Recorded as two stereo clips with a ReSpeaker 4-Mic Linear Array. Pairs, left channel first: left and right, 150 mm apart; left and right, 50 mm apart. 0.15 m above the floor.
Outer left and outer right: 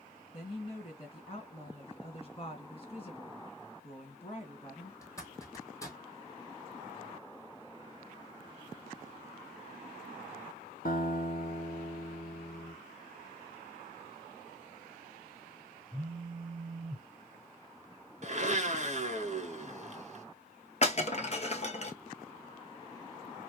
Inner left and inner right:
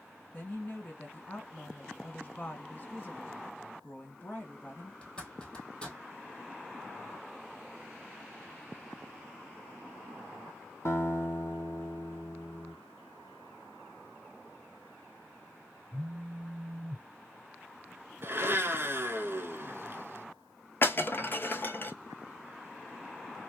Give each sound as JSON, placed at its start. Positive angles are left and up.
{"t": 0.3, "sound": "a woman speaking", "side_deg": 35, "distance_m": 1.9}
{"t": 5.0, "sound": "a zipper", "side_deg": 20, "distance_m": 1.3}
{"t": 10.8, "sound": "a guitar", "side_deg": 65, "distance_m": 1.8}
{"t": 15.9, "sound": "a phone buzzing", "side_deg": 20, "distance_m": 1.9}
{"t": 18.2, "sound": "a blender", "side_deg": -50, "distance_m": 0.9}
{"t": 20.8, "sound": "breaking glass", "side_deg": 45, "distance_m": 0.9}